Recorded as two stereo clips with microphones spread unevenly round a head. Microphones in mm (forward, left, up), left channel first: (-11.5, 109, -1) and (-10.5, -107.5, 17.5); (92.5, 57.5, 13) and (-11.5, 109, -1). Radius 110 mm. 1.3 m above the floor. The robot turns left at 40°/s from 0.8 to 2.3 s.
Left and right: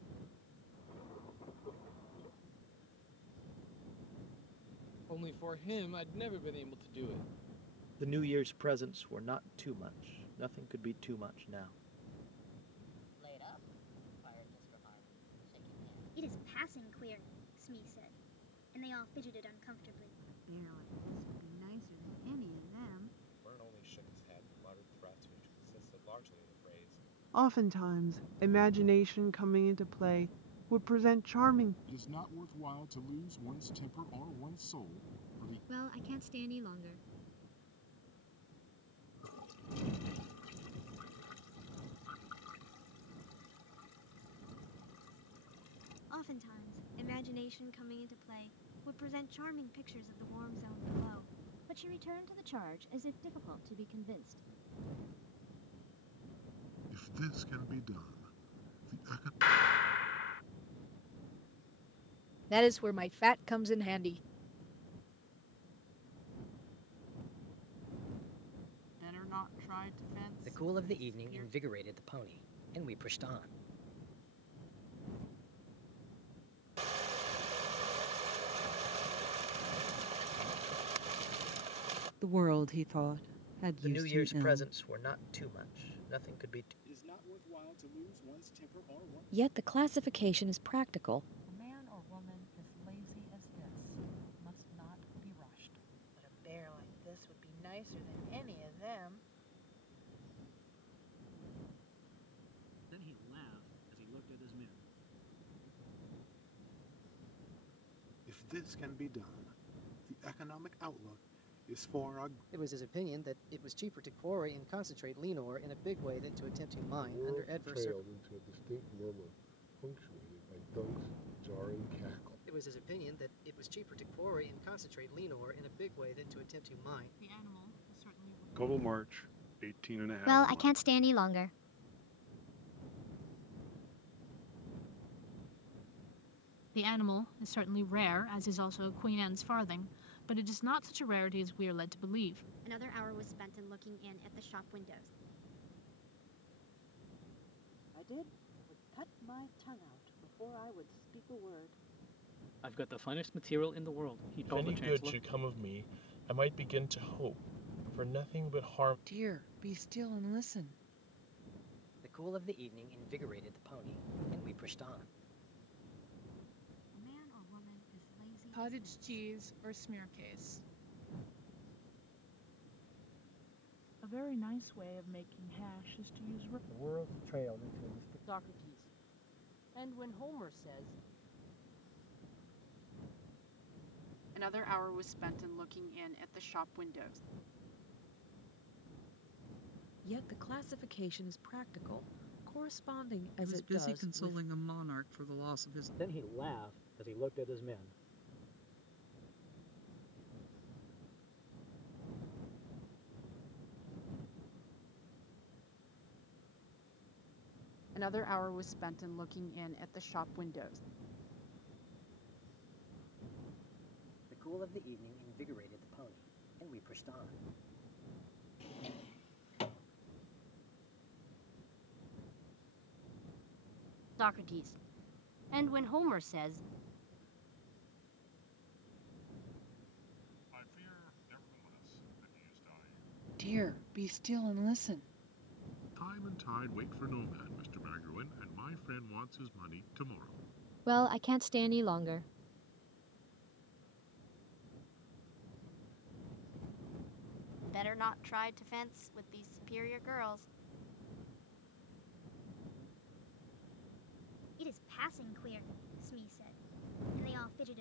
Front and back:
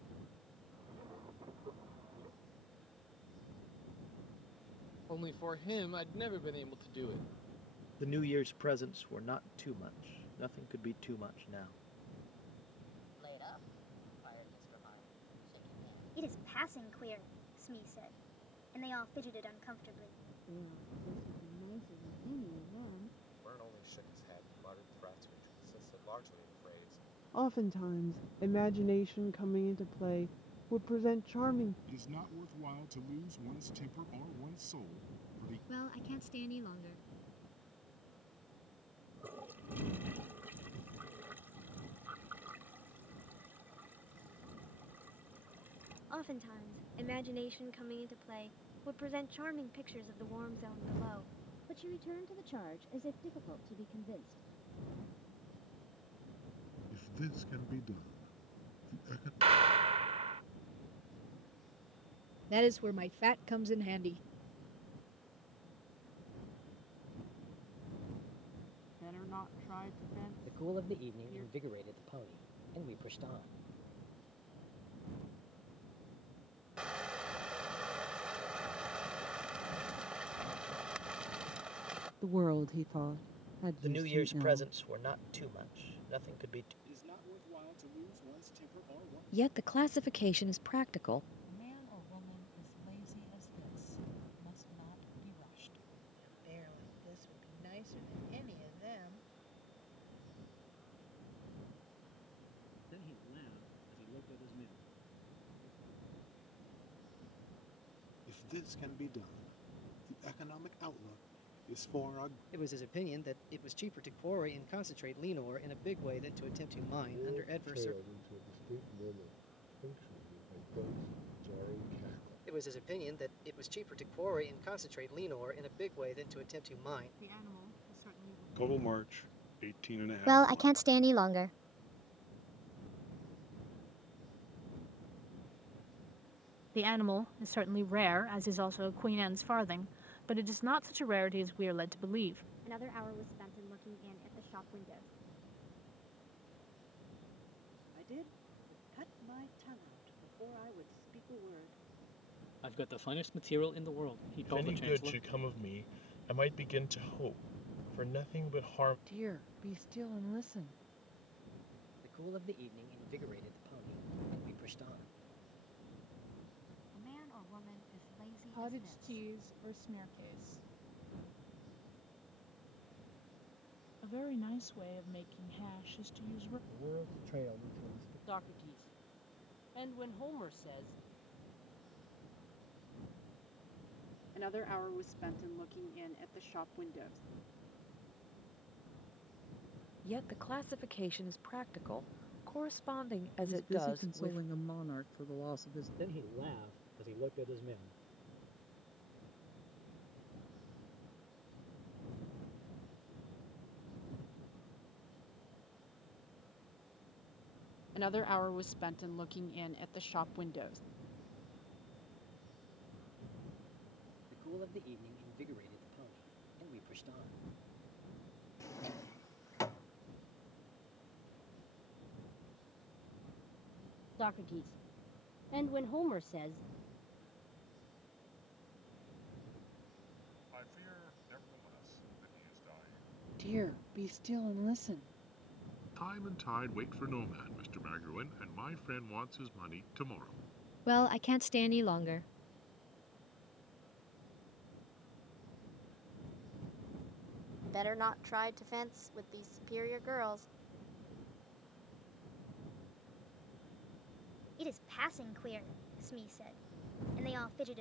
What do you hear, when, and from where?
5.1 s a man speaking: 25° left
8.0 s a man speaking: 30° right
13.2 s a woman speaking: 20° left
16.2 s a woman speaking: 45° left
20.2 s a woman speaking: 100° right
23.4 s a man speaking: 30° left
27.3 s a woman speaking: 100° right
31.9 s a man speaking: 160° left
35.7 s a woman speaking: 30° right
39.2 s a toilet flushing: 80° left
46.1 s a woman speaking: 75° left
51.7 s a woman speaking: 95° right
56.9 s a man speaking: 65° right
59.4 s a gunshot: 125° left
62.5 s a woman speaking: straight behind
69.0 s a woman speaking: 110° right
70.5 s a man speaking: 135° right
76.8 s crushing: 115° right
82.2 s a woman speaking: 145° right
83.8 s a man speaking: 135° left
86.8 s a man speaking: 145° left
89.3 s a woman speaking: 25° right
91.5 s a woman speaking: 10° right
96.2 s a woman speaking: 170° right
102.9 s a man speaking: 60° right
108.3 s a man speaking: 5° right
112.5 s a man speaking: 15° right
117.0 s a man speaking: 170° right
122.5 s a man speaking: 60° left
127.2 s a woman speaking: 85° left
128.6 s a man speaking: 5° right
130.3 s a woman speaking: 95° left
136.8 s a woman speaking: 80° left
142.7 s a woman speaking: 130° right
147.9 s a woman speaking: 160° left
152.6 s a man speaking: 5° left
154.4 s a man speaking: 25° right
159.1 s a woman speaking: 130° right
162.0 s a man speaking: 175° right
166.9 s a woman speaking: 50° left
168.5 s a woman speaking: 140° right
174.0 s a woman speaking: 10° left
176.7 s a man speaking: 170° left
178.3 s a man speaking: 15° left
184.3 s a woman speaking: 90° right
190.0 s a woman speaking: 50° left
193.4 s a woman speaking: 100° right
196.0 s a man speaking: 175° left
207.9 s a woman speaking: 20° left
214.3 s a man speaking: 170° left
218.6 s a drawer: 25° left
224.2 s a man speaking: 90° right
230.5 s a man speaking: 90° left
233.4 s a woman speaking: 145° right
236.0 s a man speaking: 55° left
240.9 s a woman speaking: 15° right
247.7 s a woman speaking: 90° left
254.6 s a woman speaking: 70° left